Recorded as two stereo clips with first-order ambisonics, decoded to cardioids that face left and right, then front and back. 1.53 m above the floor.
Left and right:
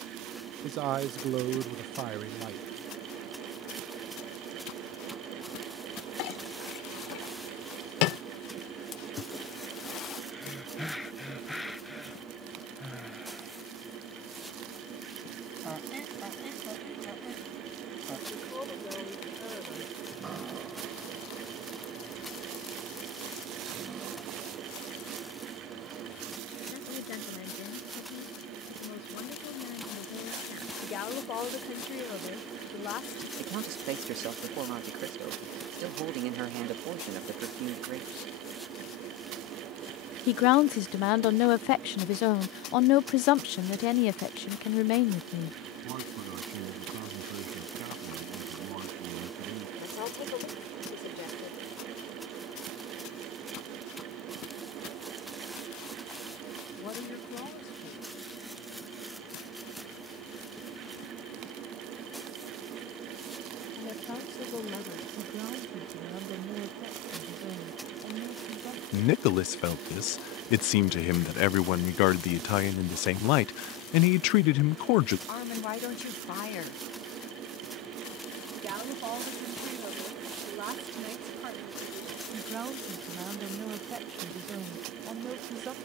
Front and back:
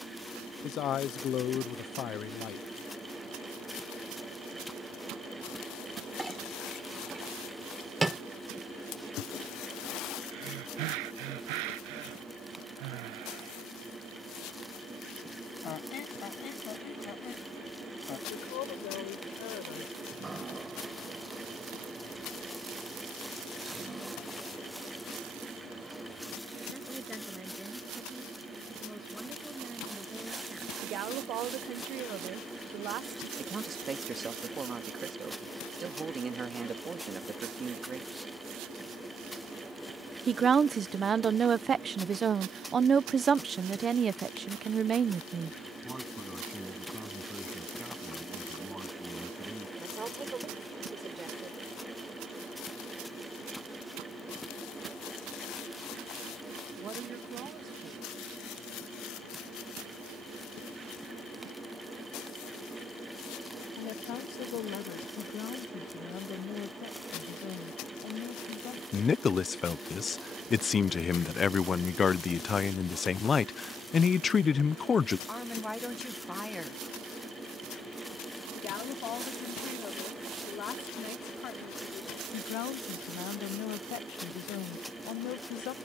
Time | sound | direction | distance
0.6 | a man speaking | 50° right | ?
6.2 | a clink | 100° left | ?
8.9 | a splash | 35° left | ?
10.3 | breathing | 175° left | ?
15.6 | a squeak | 20° right | ?
18.3 | a woman speaking | 10° left | ?
20.1 | dripping | 135° right | ?
26.7 | a woman speaking | 100° left | ?
30.8 | a woman speaking | 140° left | ?
33.4 | a man speaking | 115° right | ?
40.3 | a woman speaking | 115° left | ?
45.8 | a man speaking | 100° right | ?
49.8 | a woman speaking | 110° left | ?
56.8 | a woman speaking | 125° left | ?
63.8 | a woman speaking | 30° left | ?
65.2 | a woman speaking | 50° right | ?
68.9 | a man speaking | 70° left | ?
75.3 | a woman speaking | 90° left | ?
78.5 | a woman speaking | 55° right | ?
82.3 | a woman speaking | 25° right | ?